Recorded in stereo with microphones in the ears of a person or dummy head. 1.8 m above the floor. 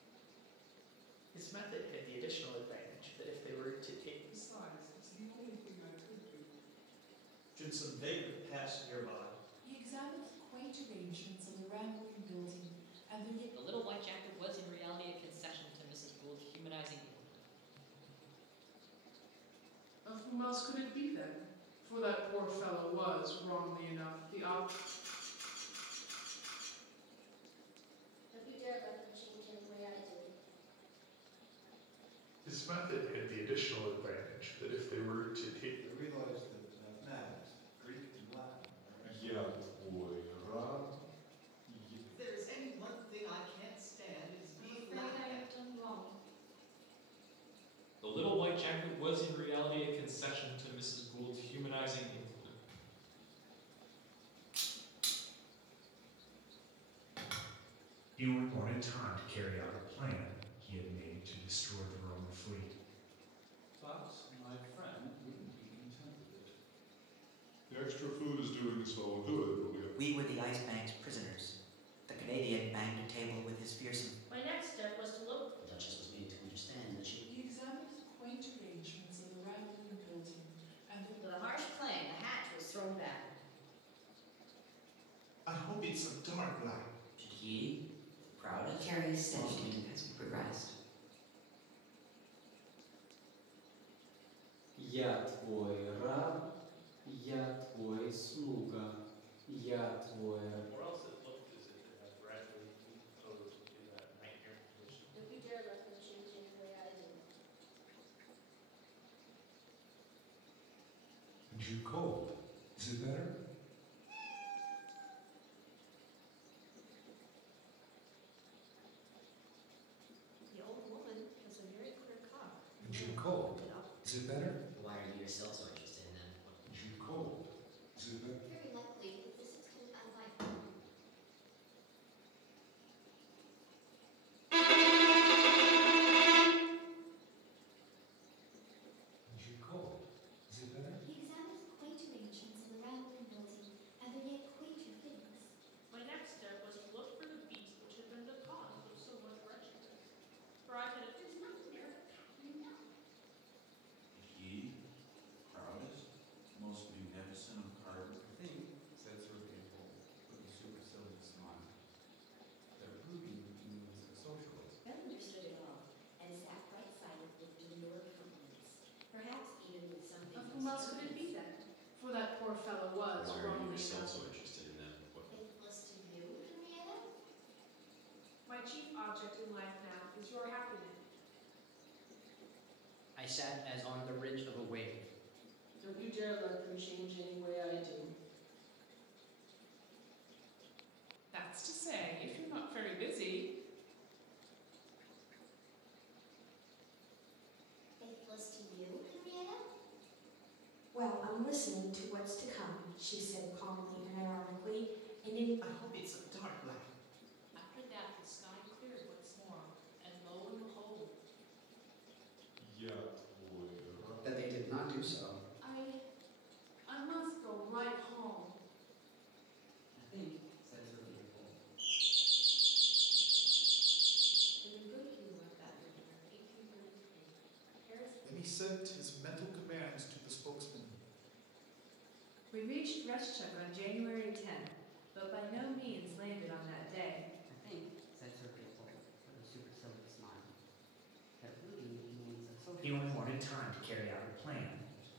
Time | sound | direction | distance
1.3 | a man speaking | 25° left (ahead or behind) | 0.5 m
4.3 | a woman speaking | 45° left (ahead or behind) | 1.2 m
7.6 | a man speaking | centre (ahead or behind) | 1.1 m
9.7 | a woman speaking | 35° right (ahead or behind) | 0.9 m
13.6 | a man speaking | 40° right (ahead or behind) | 0.7 m
20.1 | a woman speaking | 75° left (ahead or behind) | 0.5 m
24.7 | a camera shutter | 5° left (ahead or behind) | 1.5 m
28.3 | a woman speaking | 15° left (ahead or behind) | 1.3 m
32.5 | a man speaking | 25° right (ahead or behind) | 0.6 m
35.8 | a man speaking | 30° left (ahead or behind) | 1.2 m
39.0 | a man speaking | 30° left (ahead or behind) | 0.8 m
42.0 | a man speaking | 5° left (ahead or behind) | 1.3 m
44.6 | a woman speaking | 55° right (ahead or behind) | 1.3 m
48.0 | a man speaking | 30° left (ahead or behind) | 0.8 m
52.7 | a camera shutter | 10° right (ahead or behind) | 0.6 m
58.2 | a man speaking | 10° left (ahead or behind) | 1.8 m
63.8 | a man speaking | 25° left (ahead or behind) | 0.8 m
67.7 | a man speaking | 45° left (ahead or behind) | 0.6 m
70.0 | a man speaking | 25° right (ahead or behind) | 0.5 m
74.3 | a woman speaking | 15° right (ahead or behind) | 1.4 m
75.6 | a man speaking | 75° left (ahead or behind) | 1.2 m
77.3 | a woman speaking | 25° left (ahead or behind) | 1.7 m
81.2 | a woman speaking | 85° left | 0.9 m
85.5 | a man speaking | 40° left (ahead or behind) | 1.2 m
87.2 | a man speaking | 20° right (ahead or behind) | 1.4 m
88.8 | a woman speaking | 15° right (ahead or behind) | 1.2 m
94.8 | a man speaking | 30° right (ahead or behind) | 0.7 m
100.7 | a man speaking | 50° left (ahead or behind) | 0.7 m
105.1 | a woman speaking | 25° right (ahead or behind) | 0.8 m
111.5 | a man speaking | centre (ahead or behind) | 0.8 m
114.0 | a cat meowing | 20° right (ahead or behind) | 1.8 m
120.5 | a woman speaking | 80° right | 0.7 m
122.8 | a man speaking | 60° right (ahead or behind) | 0.6 m
124.8 | a man speaking | 75° left (ahead or behind) | 1.0 m
126.6 | a man speaking | 30° left (ahead or behind) | 1.6 m
128.4 | a woman speaking | 50° left (ahead or behind) | 1.2 m
130.4 | a thud | centre (ahead or behind) | 1.7 m
134.5 | a violin | 40° right (ahead or behind) | 0.6 m
139.2 | a man speaking | 15° left (ahead or behind) | 1.8 m
141.1 | a woman speaking | 40° right (ahead or behind) | 1.0 m
145.9 | a woman speaking | 15° right (ahead or behind) | 0.8 m
151.2 | a woman speaking | 15° left (ahead or behind) | 1.3 m
154.1 | a man speaking | 20° right (ahead or behind) | 1.0 m
158.2 | a man speaking | 55° right (ahead or behind) | 0.7 m
164.8 | a woman speaking | 35° left (ahead or behind) | 0.7 m
170.3 | a woman speaking | 20° right (ahead or behind) | 0.6 m
173.2 | a man speaking | 30° right (ahead or behind) | 0.9 m
175.3 | a woman speaking | 10° left (ahead or behind) | 1.9 m
178.5 | a woman speaking | 25° left (ahead or behind) | 1.7 m
183.2 | a man speaking | centre (ahead or behind) | 0.5 m
185.8 | a woman speaking | 10° left (ahead or behind) | 1.4 m
191.3 | a woman speaking | 25° right (ahead or behind) | 0.5 m
198.0 | a woman speaking | 15° right (ahead or behind) | 1.1 m
200.9 | a woman speaking | 20° left (ahead or behind) | 1.8 m
205.6 | a man speaking | 10° left (ahead or behind) | 0.9 m
207.6 | a woman speaking | centre (ahead or behind) | 0.8 m
212.6 | a man speaking | 60° right (ahead or behind) | 1.4 m
214.2 | a man speaking | 45° right (ahead or behind) | 1.2 m
215.6 | a woman speaking | 25° right (ahead or behind) | 1.0 m
219.9 | a man speaking | 30° left (ahead or behind) | 1.6 m
221.8 | a doorbell | 25° right (ahead or behind) | 1.0 m
224.6 | a woman speaking | 5° left (ahead or behind) | 1.6 m
228.2 | a man speaking | 55° right (ahead or behind) | 0.7 m
232.5 | a woman speaking | 55° right (ahead or behind) | 0.9 m
237.5 | a man speaking | 10° left (ahead or behind) | 0.7 m
242.8 | a man speaking | 10° left (ahead or behind) | 0.8 m